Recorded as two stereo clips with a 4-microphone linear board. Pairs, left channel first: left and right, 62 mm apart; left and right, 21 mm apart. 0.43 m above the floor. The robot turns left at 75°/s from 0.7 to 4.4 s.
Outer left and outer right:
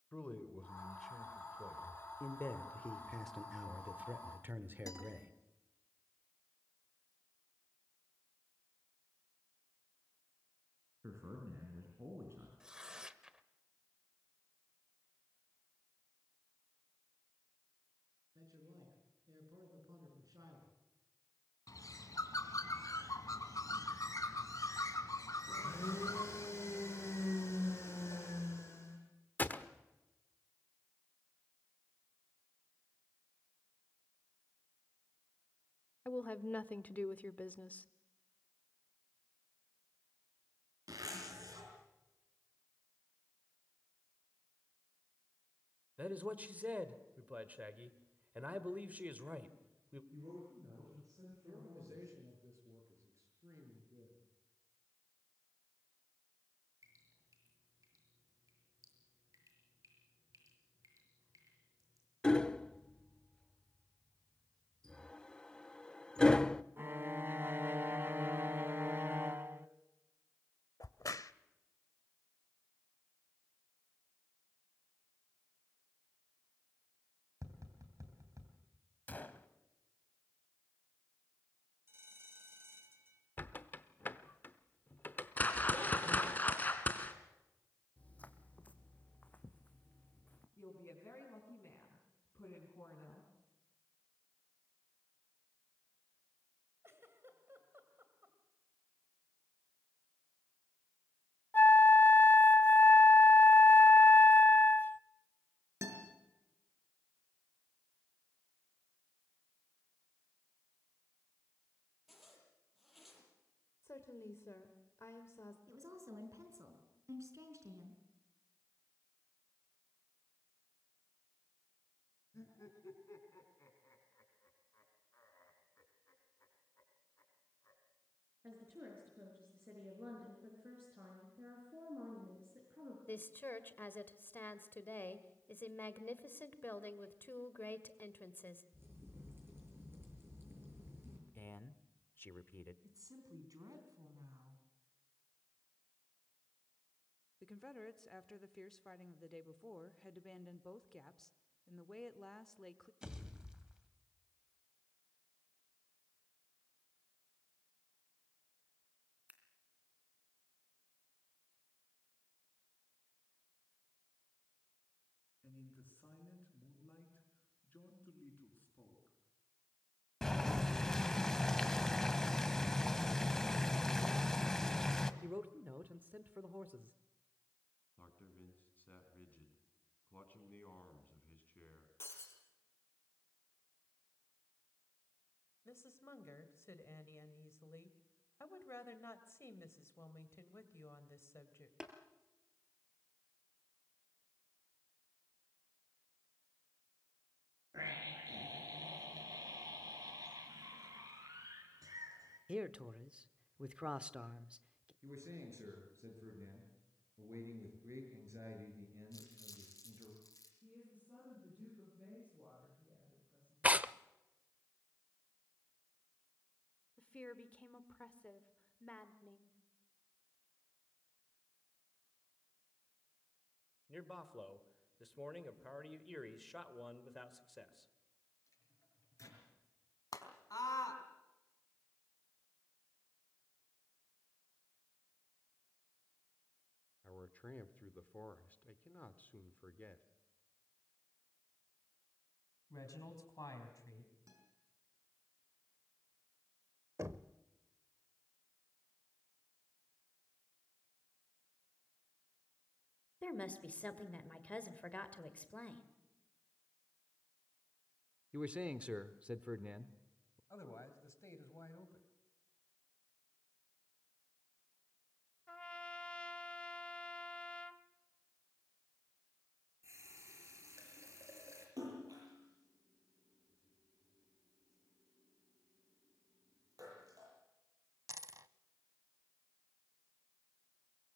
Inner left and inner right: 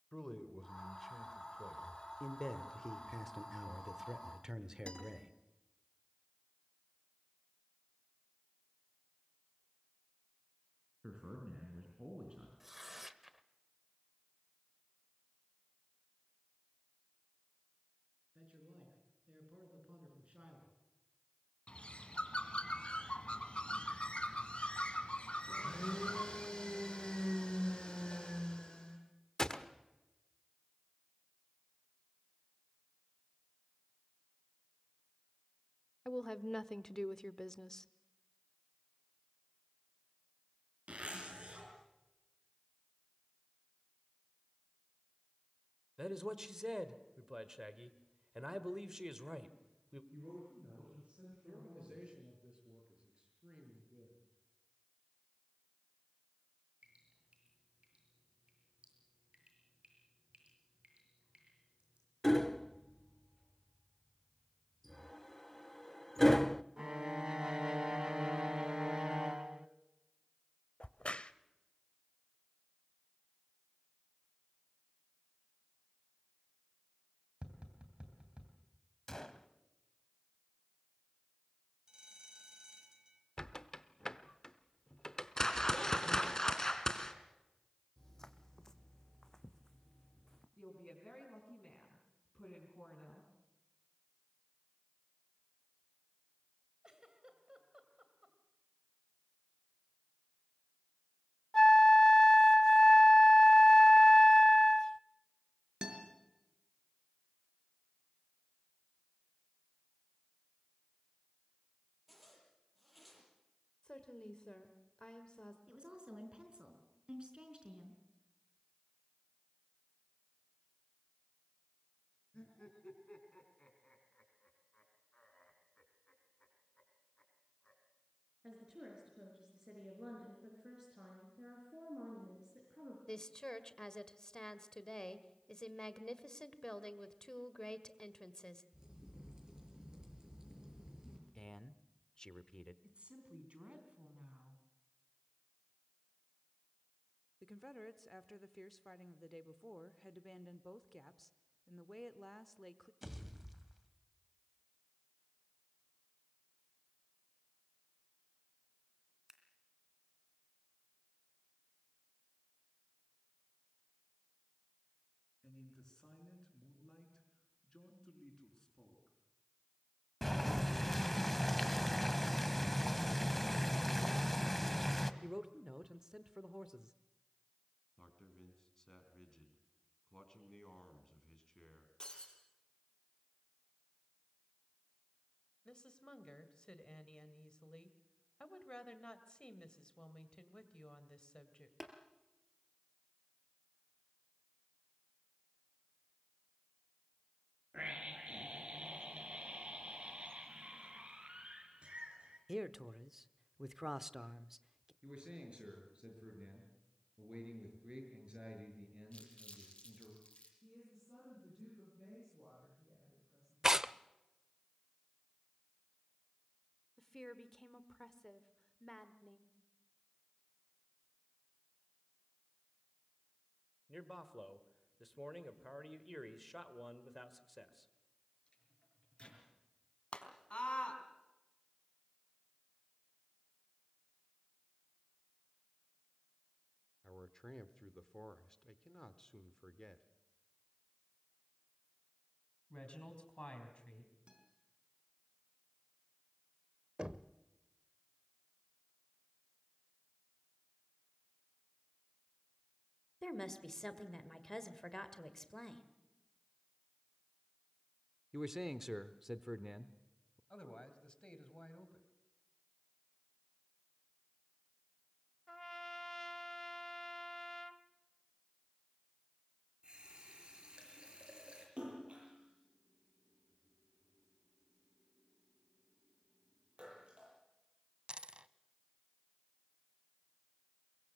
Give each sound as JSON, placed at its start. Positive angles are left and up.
{"t": 0.1, "sound": "a man speaking", "azimuth_deg": 30, "distance_m": 2.0}
{"t": 2.2, "sound": "a man speaking", "azimuth_deg": 90, "distance_m": 1.4}
{"t": 4.9, "sound": "a guitar", "side_deg": 65, "distance_m": 8.0}
{"t": 11.0, "sound": "a man speaking", "side_deg": -50, "distance_m": 4.0}
{"t": 12.6, "sound": "tearing paper", "side_deg": -15, "distance_m": 1.0}
{"t": 18.4, "sound": "a man speaking", "side_deg": -75, "distance_m": 7.0}
{"t": 21.7, "sound": "a bird", "side_deg": 65, "distance_m": 2.0}
{"t": 25.5, "sound": "a blender", "side_deg": 45, "distance_m": 6.5}
{"t": 29.4, "sound": "a gunshot", "side_deg": 30, "distance_m": 1.3}
{"t": 36.0, "sound": "a woman speaking", "side_deg": 25, "distance_m": 0.9}
{"t": 40.9, "sound": "a zipper", "side_deg": -75, "distance_m": 5.5}
{"t": 46.0, "sound": "a man speaking", "side_deg": -25, "distance_m": 1.8}
{"t": 50.1, "sound": "a man speaking", "side_deg": -70, "distance_m": 9.5}
{"t": 51.4, "sound": "a man speaking", "side_deg": -55, "distance_m": 7.0}
{"t": 56.8, "sound": "dripping", "side_deg": -65, "distance_m": 7.5}
{"t": 62.2, "sound": "hammering", "side_deg": 15, "distance_m": 0.5}
{"t": 66.8, "sound": "a violin", "side_deg": -35, "distance_m": 0.9}
{"t": 70.8, "sound": "a crack", "side_deg": 70, "distance_m": 0.7}
{"t": 77.4, "sound": "tapping", "side_deg": -60, "distance_m": 3.0}
{"t": 79.1, "sound": "a gunshot", "side_deg": 30, "distance_m": 1.2}
{"t": 81.9, "sound": "a bell", "side_deg": -40, "distance_m": 3.5}
{"t": 83.4, "sound": "a squeak", "side_deg": 30, "distance_m": 0.9}
{"t": 85.4, "sound": "a whoosh", "side_deg": 25, "distance_m": 1.9}
{"t": 88.0, "sound": "footsteps", "side_deg": 20, "distance_m": 1.0}
{"t": 90.6, "sound": "a woman speaking", "side_deg": 45, "distance_m": 4.5}
{"t": 96.8, "sound": "a giggle", "side_deg": -45, "distance_m": 2.5}
{"t": 101.5, "sound": "a flute", "side_deg": 35, "distance_m": 0.5}
{"t": 105.8, "sound": "a guitar", "side_deg": -50, "distance_m": 5.5}
{"t": 112.1, "sound": "a zipper", "side_deg": 0, "distance_m": 6.0}
{"t": 113.8, "sound": "a woman speaking", "side_deg": 45, "distance_m": 1.8}
{"t": 115.7, "sound": "a woman speaking", "side_deg": -55, "distance_m": 4.5}
{"t": 122.3, "sound": "laughter", "side_deg": 55, "distance_m": 4.5}
{"t": 128.4, "sound": "a woman speaking", "side_deg": -40, "distance_m": 5.5}
{"t": 133.1, "sound": "a woman speaking", "side_deg": 35, "distance_m": 1.7}
{"t": 138.7, "sound": "a crack", "side_deg": -40, "distance_m": 6.5}
{"t": 141.3, "sound": "a man speaking", "side_deg": 35, "distance_m": 0.9}
{"t": 142.8, "sound": "a woman speaking", "side_deg": -75, "distance_m": 4.0}
{"t": 147.4, "sound": "a woman speaking", "side_deg": 10, "distance_m": 0.9}
{"t": 153.0, "sound": "a pop", "side_deg": -10, "distance_m": 2.5}
{"t": 159.3, "sound": "scissors", "side_deg": -25, "distance_m": 3.0}
{"t": 165.4, "sound": "a man speaking", "side_deg": 30, "distance_m": 6.0}
{"t": 170.2, "sound": "boiling", "side_deg": 10, "distance_m": 1.3}
{"t": 175.2, "sound": "a man speaking", "side_deg": -30, "distance_m": 1.0}
{"t": 178.0, "sound": "a man speaking", "side_deg": 25, "distance_m": 4.0}
{"t": 182.0, "sound": "breaking glass", "side_deg": 40, "distance_m": 5.5}
{"t": 185.7, "sound": "a woman speaking", "side_deg": 45, "distance_m": 2.0}
{"t": 191.8, "sound": "tapping", "side_deg": -15, "distance_m": 2.5}
{"t": 197.7, "sound": "a scream", "side_deg": -75, "distance_m": 5.5}
{"t": 202.5, "sound": "a man speaking", "side_deg": -20, "distance_m": 0.8}
{"t": 205.0, "sound": "a man speaking", "side_deg": -50, "distance_m": 6.5}
{"t": 209.1, "sound": "crumpling", "side_deg": 75, "distance_m": 5.0}
{"t": 210.6, "sound": "a woman speaking", "side_deg": -20, "distance_m": 10.0}
{"t": 213.6, "sound": "tearing paper", "side_deg": -25, "distance_m": 0.5}
{"t": 217.0, "sound": "a woman speaking", "side_deg": 20, "distance_m": 1.5}
{"t": 223.9, "sound": "a man speaking", "side_deg": 0, "distance_m": 1.8}
{"t": 228.5, "sound": "a microwave", "side_deg": 60, "distance_m": 6.0}
{"t": 230.1, "sound": "a scream", "side_deg": 70, "distance_m": 4.0}
{"t": 237.0, "sound": "a man speaking", "side_deg": 25, "distance_m": 1.1}
{"t": 242.7, "sound": "a man speaking", "side_deg": 65, "distance_m": 4.0}
{"t": 244.3, "sound": "a guitar", "side_deg": -65, "distance_m": 5.0}
{"t": 247.0, "sound": "knocking", "side_deg": -50, "distance_m": 0.8}
{"t": 253.2, "sound": "a woman speaking", "side_deg": 25, "distance_m": 2.0}
{"t": 258.3, "sound": "a man speaking", "side_deg": -20, "distance_m": 0.8}
{"t": 260.5, "sound": "a man speaking", "side_deg": 50, "distance_m": 2.5}
{"t": 265.5, "sound": "a trumpet", "side_deg": 20, "distance_m": 1.1}
{"t": 269.8, "sound": "a running tap", "side_deg": -50, "distance_m": 5.0}
{"t": 271.8, "sound": "a splash", "side_deg": -70, "distance_m": 9.0}
{"t": 278.1, "sound": "a dropped coin", "side_deg": -60, "distance_m": 0.7}